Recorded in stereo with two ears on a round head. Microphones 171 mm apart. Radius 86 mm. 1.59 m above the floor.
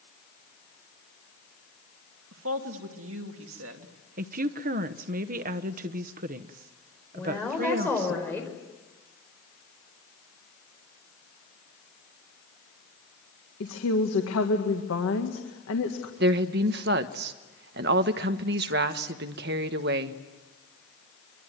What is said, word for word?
The fault is with you, he said. A few currants may be added to these puddings. About well, three that's ounces. All right. Its hills are covered with vines, and its... There had been floods, and all the company's rafts had been carried away.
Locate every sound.
2.3 s a woman speaking: 80° right, 2.5 m
4.2 s a woman speaking: 45° right (ahead or behind), 1.0 m
7.2 s a woman speaking: 10° left (ahead or behind), 5 m
13.6 s a woman speaking: 80° left, 1.9 m
16.2 s a woman speaking: 60° right (ahead or behind), 1.2 m